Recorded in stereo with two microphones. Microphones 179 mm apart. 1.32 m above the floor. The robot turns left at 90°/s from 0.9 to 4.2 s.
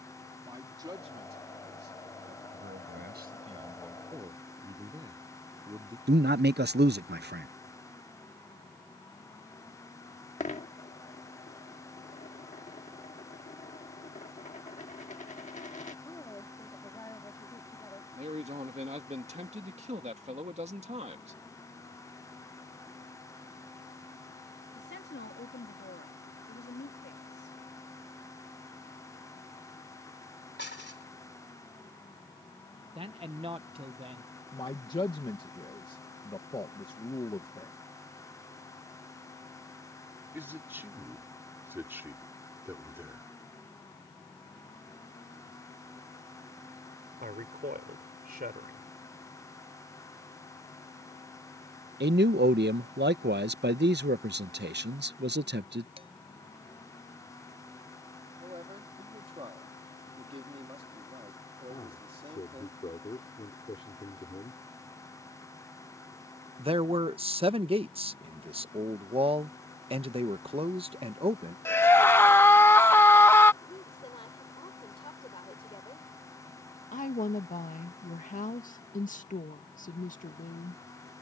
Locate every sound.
0.4 s a man speaking: 20° right; by 2.4 s 160° right
2.5 s a man speaking: 55° right; by 4.0 s 170° left
4.1 s a man speaking: 15° right (ahead or behind); by 6.0 s 25° right (ahead or behind)
6.1 s a man speaking: 70° right (ahead or behind)
10.4 s a dropped coin: 45° left (ahead or behind)
16.1 s a woman speaking: 20° left (ahead or behind)
18.1 s a man speaking: 40° right (ahead or behind)
24.8 s a woman speaking: 80° left
30.6 s dishes clattering: 75° left (ahead or behind)
33.0 s a man speaking: 30° right (ahead or behind)
34.5 s a man speaking: 25° left (ahead or behind)
40.3 s a man speaking: 15° right (ahead or behind)
47.2 s a man speaking: 60° right (ahead or behind)
52.0 s a man speaking: 80° right
56.0 s dishes clattering: 30° right (ahead or behind)
58.4 s a man speaking: 30° right (ahead or behind)
61.7 s a man speaking: 30° left (ahead or behind)
66.6 s a man speaking: 30° right (ahead or behind)
71.7 s a scream: 15° left (ahead or behind)
73.6 s a woman speaking: 30° left (ahead or behind)
76.9 s a woman speaking: 45° left (ahead or behind)